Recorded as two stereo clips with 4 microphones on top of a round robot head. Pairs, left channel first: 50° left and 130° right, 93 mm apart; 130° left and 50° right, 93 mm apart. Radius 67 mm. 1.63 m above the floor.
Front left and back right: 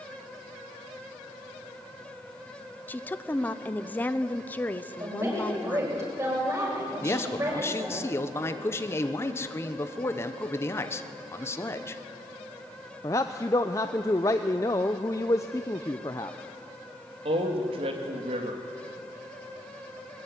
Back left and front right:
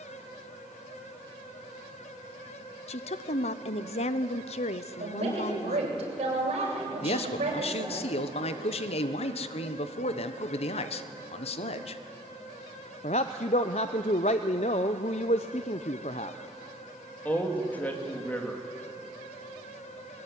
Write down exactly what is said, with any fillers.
She took them up and examined them curiously one by Wicked one. fruit fell flat. The Esquimaux shoot seals by pushing a white screen before them over the ice on a sledge. Perhaps you don't happen to rightly know who you were speaking to, perhaps. Oh, dreadful river.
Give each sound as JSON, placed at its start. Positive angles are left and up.
{"t": 2.9, "sound": "a woman speaking", "azimuth_deg": 125, "distance_m": 0.8}
{"t": 5.0, "sound": "a woman speaking", "azimuth_deg": -70, "distance_m": 7.5}
{"t": 7.0, "sound": "a man speaking", "azimuth_deg": 115, "distance_m": 1.3}
{"t": 13.0, "sound": "a man speaking", "azimuth_deg": 110, "distance_m": 0.6}
{"t": 17.2, "sound": "a man speaking", "azimuth_deg": -155, "distance_m": 3.0}